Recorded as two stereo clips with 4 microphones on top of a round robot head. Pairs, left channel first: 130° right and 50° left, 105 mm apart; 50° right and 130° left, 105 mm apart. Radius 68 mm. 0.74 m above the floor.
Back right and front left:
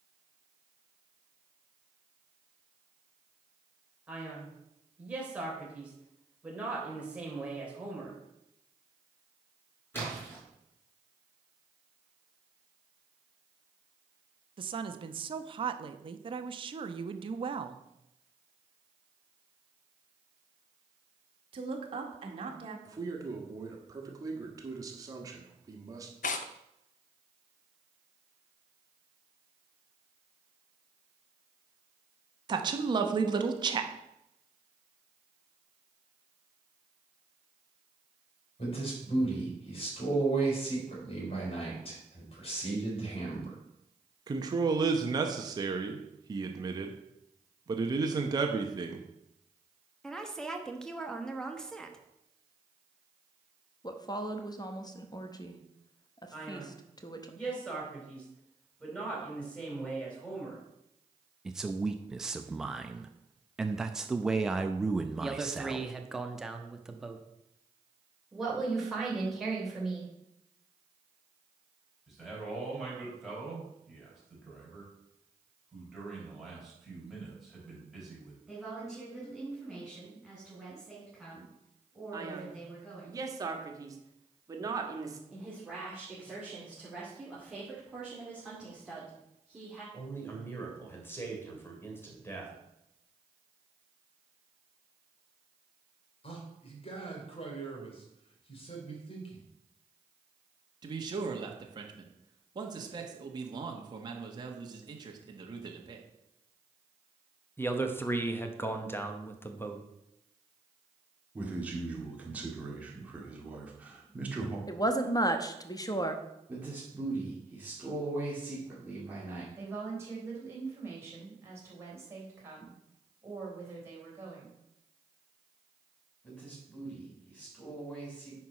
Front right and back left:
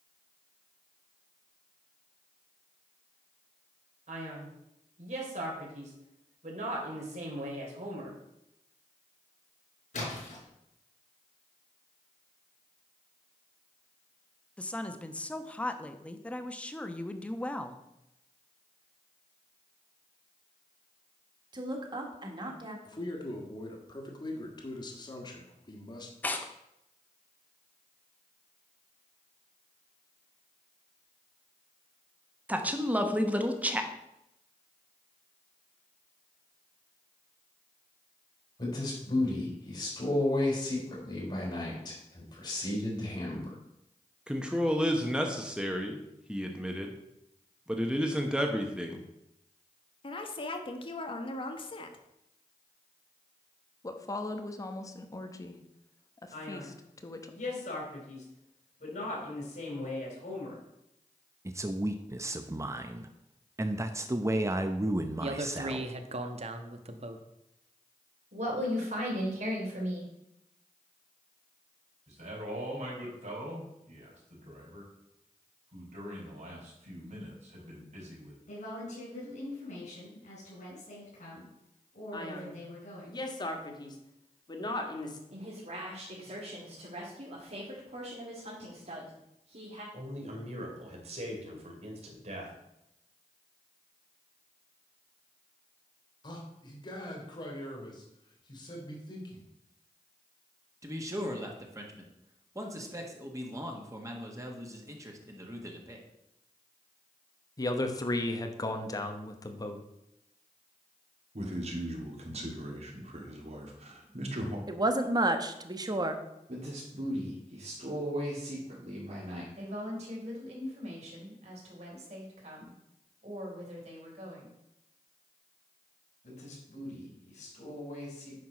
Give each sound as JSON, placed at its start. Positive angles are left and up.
{"t": 4.1, "sound": "a man speaking", "azimuth_deg": 125, "distance_m": 3.0}
{"t": 9.9, "sound": "a splash", "azimuth_deg": -60, "distance_m": 4.5}
{"t": 14.6, "sound": "a woman speaking", "azimuth_deg": 30, "distance_m": 0.8}
{"t": 21.5, "sound": "a woman speaking", "azimuth_deg": 85, "distance_m": 1.8}
{"t": 22.9, "sound": "a man speaking", "azimuth_deg": -5, "distance_m": 1.6}
{"t": 26.2, "sound": "tearing paper", "azimuth_deg": -125, "distance_m": 0.6}
{"t": 32.5, "sound": "a woman speaking", "azimuth_deg": 60, "distance_m": 1.2}
{"t": 38.6, "sound": "a man speaking", "azimuth_deg": -100, "distance_m": 4.5}
{"t": 44.3, "sound": "a man speaking", "azimuth_deg": 55, "distance_m": 1.0}
{"t": 50.0, "sound": "a woman speaking", "azimuth_deg": -50, "distance_m": 1.3}
{"t": 53.8, "sound": "a woman speaking", "azimuth_deg": -95, "distance_m": 1.1}
{"t": 56.3, "sound": "a man speaking", "azimuth_deg": -50, "distance_m": 4.0}
{"t": 61.5, "sound": "a man speaking", "azimuth_deg": 125, "distance_m": 0.6}
{"t": 65.2, "sound": "a man speaking", "azimuth_deg": 135, "distance_m": 0.9}
{"t": 68.3, "sound": "a woman speaking", "azimuth_deg": 135, "distance_m": 3.5}
{"t": 72.1, "sound": "a man speaking", "azimuth_deg": 140, "distance_m": 4.0}
{"t": 78.5, "sound": "a woman speaking", "azimuth_deg": -40, "distance_m": 4.0}
{"t": 82.1, "sound": "a man speaking", "azimuth_deg": -5, "distance_m": 1.6}
{"t": 85.3, "sound": "a woman speaking", "azimuth_deg": 130, "distance_m": 2.5}
{"t": 89.9, "sound": "a man speaking", "azimuth_deg": 160, "distance_m": 2.5}
{"t": 96.2, "sound": "a man speaking", "azimuth_deg": -100, "distance_m": 3.0}
{"t": 100.8, "sound": "a man speaking", "azimuth_deg": 80, "distance_m": 1.5}
{"t": 107.6, "sound": "a man speaking", "azimuth_deg": -75, "distance_m": 1.1}
{"t": 111.3, "sound": "a man speaking", "azimuth_deg": 125, "distance_m": 2.0}
{"t": 114.7, "sound": "a woman speaking", "azimuth_deg": 175, "distance_m": 0.9}
{"t": 116.5, "sound": "a man speaking", "azimuth_deg": 125, "distance_m": 2.0}
{"t": 119.6, "sound": "a woman speaking", "azimuth_deg": 115, "distance_m": 4.0}
{"t": 126.2, "sound": "a man speaking", "azimuth_deg": -55, "distance_m": 5.0}